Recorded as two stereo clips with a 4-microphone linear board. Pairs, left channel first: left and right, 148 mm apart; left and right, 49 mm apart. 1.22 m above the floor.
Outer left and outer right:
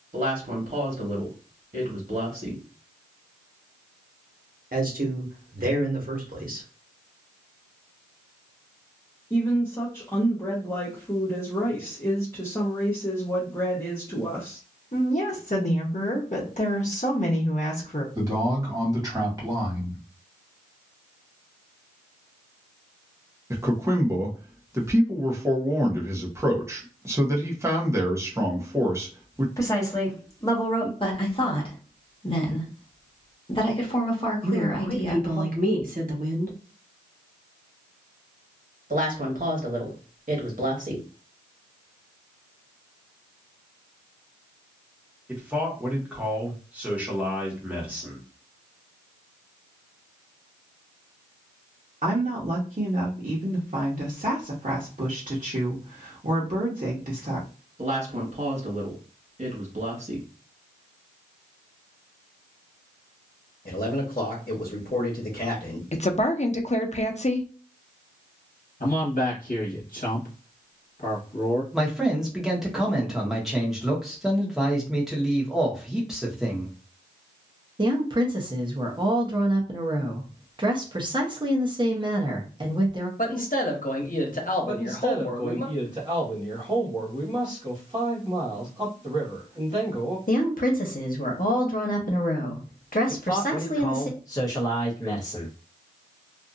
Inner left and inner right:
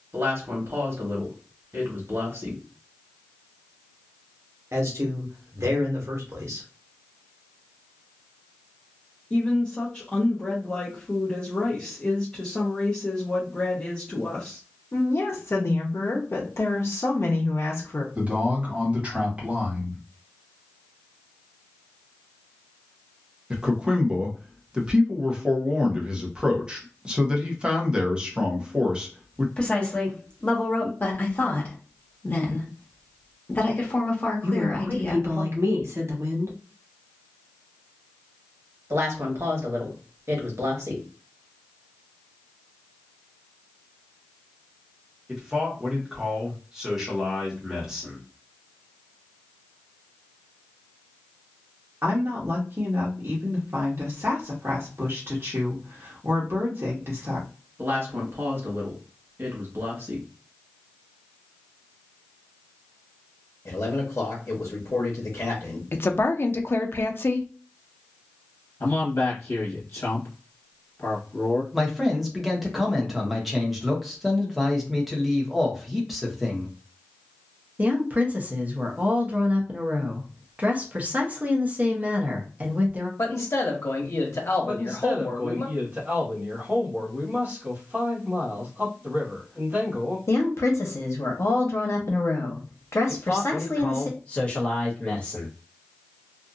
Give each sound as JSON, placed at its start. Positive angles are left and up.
{"t": 0.1, "sound": "a woman speaking", "side_deg": -65, "distance_m": 1.1}
{"t": 4.7, "sound": "a man speaking", "side_deg": -65, "distance_m": 1.1}
{"t": 9.3, "sound": "a woman speaking", "side_deg": 20, "distance_m": 0.9}
{"t": 14.9, "sound": "a woman speaking", "side_deg": 50, "distance_m": 0.9}
{"t": 18.1, "sound": "a man speaking", "side_deg": -25, "distance_m": 1.9}
{"t": 23.5, "sound": "a man speaking", "side_deg": -20, "distance_m": 0.9}
{"t": 29.6, "sound": "a woman speaking", "side_deg": 20, "distance_m": 1.1}
{"t": 31.0, "sound": "a woman speaking", "side_deg": 35, "distance_m": 1.2}
{"t": 34.4, "sound": "a woman speaking", "side_deg": -65, "distance_m": 1.1}
{"t": 38.9, "sound": "a woman speaking", "side_deg": -60, "distance_m": 1.2}
{"t": 45.3, "sound": "a man speaking", "side_deg": -10, "distance_m": 1.3}
{"t": 52.0, "sound": "a woman speaking", "side_deg": -60, "distance_m": 0.9}
{"t": 57.8, "sound": "a woman speaking", "side_deg": -50, "distance_m": 1.4}
{"t": 63.6, "sound": "a man speaking", "side_deg": 60, "distance_m": 0.9}
{"t": 65.9, "sound": "a woman speaking", "side_deg": 45, "distance_m": 0.5}
{"t": 68.8, "sound": "a man speaking", "side_deg": 55, "distance_m": 1.2}
{"t": 71.7, "sound": "a man speaking", "side_deg": 0, "distance_m": 1.0}
{"t": 77.8, "sound": "a woman speaking", "side_deg": -30, "distance_m": 0.8}
{"t": 83.2, "sound": "a man speaking", "side_deg": 60, "distance_m": 0.9}
{"t": 84.7, "sound": "a man speaking", "side_deg": -30, "distance_m": 1.3}
{"t": 90.3, "sound": "a woman speaking", "side_deg": 65, "distance_m": 1.0}
{"t": 93.1, "sound": "a man speaking", "side_deg": 25, "distance_m": 0.9}